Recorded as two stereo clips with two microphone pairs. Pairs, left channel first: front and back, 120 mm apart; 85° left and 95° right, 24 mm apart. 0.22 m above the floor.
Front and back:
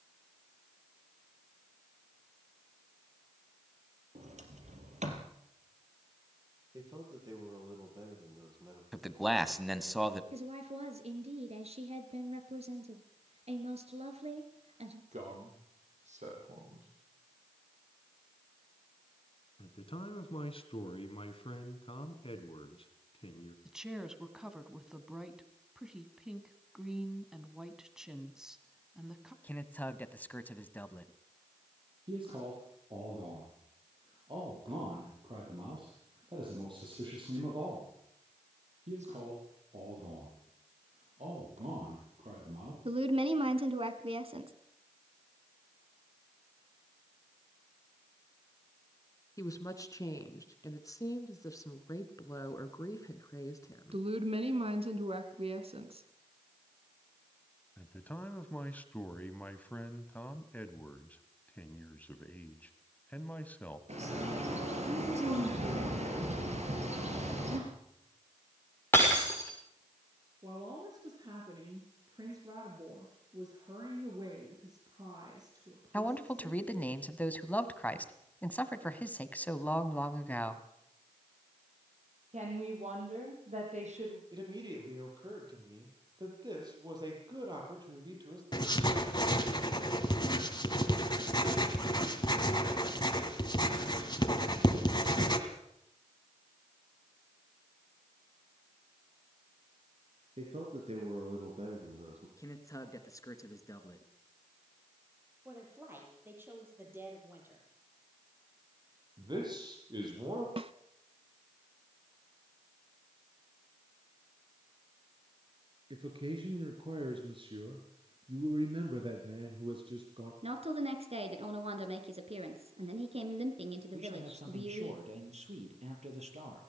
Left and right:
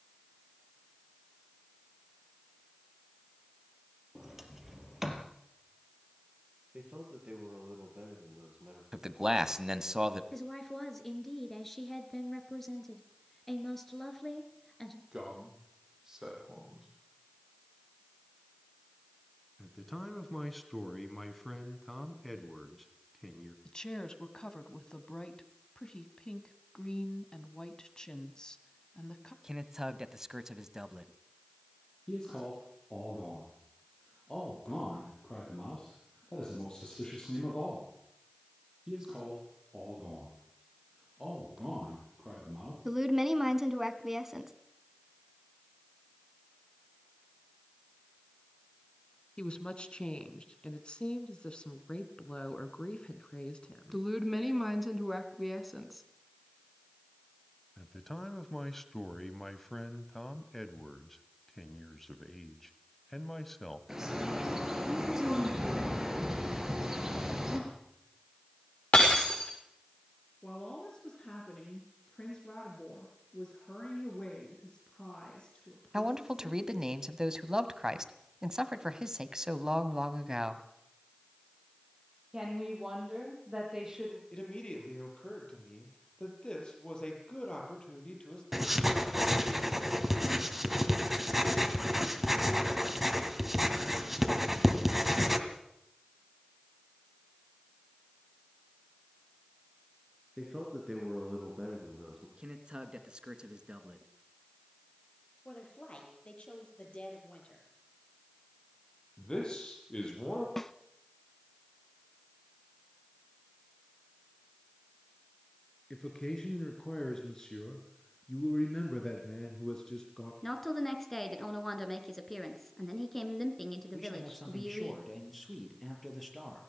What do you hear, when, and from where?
4.2 s a sliding door: 175° right, 3 m
6.7 s a man speaking: 120° right, 6.5 m
8.9 s a man speaking: 90° right, 1.2 m
10.3 s a woman speaking: 160° left, 3 m
15.1 s a man speaking: 165° right, 7.5 m
19.6 s a man speaking: straight ahead, 2.5 m
23.6 s a woman speaking: 100° left, 1.8 m
29.4 s a man speaking: 55° right, 1.0 m
32.1 s a man speaking: 140° left, 7 m
38.9 s a man speaking: 160° right, 7.5 m
42.9 s a woman speaking: 170° right, 1.6 m
49.4 s a woman speaking: 60° left, 2 m
53.9 s a woman speaking: 170° left, 2 m
57.8 s a man speaking: 50° left, 1.3 m
63.9 s a bird: 165° right, 4.5 m
68.9 s breaking glass: 75° left, 6.5 m
70.4 s a woman speaking: 130° left, 4 m
75.9 s a man speaking: 60° right, 1.3 m
82.3 s a woman speaking: 165° right, 7.5 m
84.3 s a man speaking: 130° left, 6.5 m
88.5 s writing: 15° right, 2 m
100.4 s a man speaking: 170° right, 3.5 m
102.4 s a man speaking: 55° right, 2.5 m
105.5 s a woman speaking: 110° left, 6.5 m
109.2 s a man speaking: 130° left, 6.5 m
110.6 s a snare drum: 160° left, 0.6 m
115.9 s a man speaking: 145° left, 2.5 m
120.4 s a woman speaking: 160° left, 2.5 m
123.9 s a man speaking: 165° left, 5 m